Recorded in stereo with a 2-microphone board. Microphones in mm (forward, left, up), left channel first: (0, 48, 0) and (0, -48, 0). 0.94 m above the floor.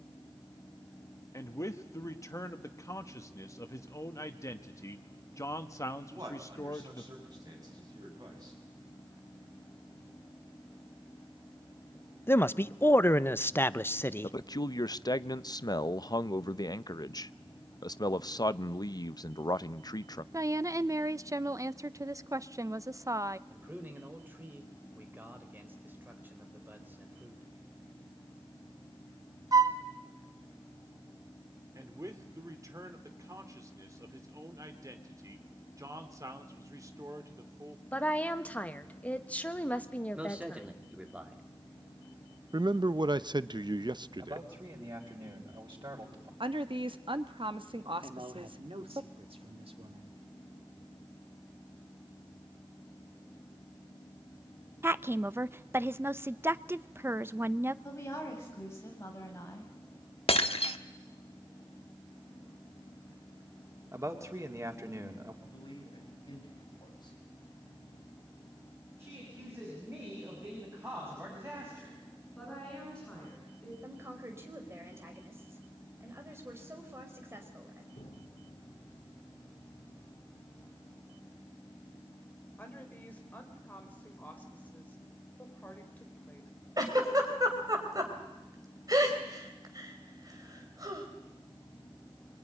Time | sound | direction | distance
1.3 | a man speaking | 35° left (ahead or behind) | 0.9 m
6.1 | a man speaking | 45° right (ahead or behind) | 6.5 m
12.3 | a man speaking | 25° left (ahead or behind) | 0.6 m
14.2 | a man speaking | 45° left (ahead or behind) | 0.6 m
20.3 | a woman speaking | 35° right (ahead or behind) | 0.6 m
23.5 | a man speaking | 20° right (ahead or behind) | 3.5 m
29.5 | a flute | 40° right (ahead or behind) | 1.2 m
31.8 | a man speaking | 35° right (ahead or behind) | 2 m
37.9 | a woman speaking | 15° left (ahead or behind) | 1.3 m
40.1 | a man speaking | 15° right (ahead or behind) | 2.5 m
42.5 | a man speaking | 50° right (ahead or behind) | 0.7 m
44.2 | a man speaking | 55° right (ahead or behind) | 4 m
46.4 | a woman speaking | 65° right (ahead or behind) | 1.3 m
48.0 | a man speaking | 80° right | 2.5 m
54.8 | a woman speaking | 25° right (ahead or behind) | 0.6 m
57.8 | a woman speaking | 30° left (ahead or behind) | 6 m
60.3 | breaking glass | 80° left | 1.1 m
63.9 | a man speaking | 30° right (ahead or behind) | 2.5 m
65.4 | a man speaking | 50° left (ahead or behind) | 6.5 m
69.0 | a man speaking | 25° right (ahead or behind) | 7 m
72.4 | a woman speaking | 10° left (ahead or behind) | 10 m
73.8 | a woman speaking | 25° right (ahead or behind) | 4.5 m
77.9 | an explosion | 60° left (ahead or behind) | 3 m
82.6 | a woman speaking | 20° left (ahead or behind) | 4 m
86.8 | a giggle | 40° right (ahead or behind) | 3.5 m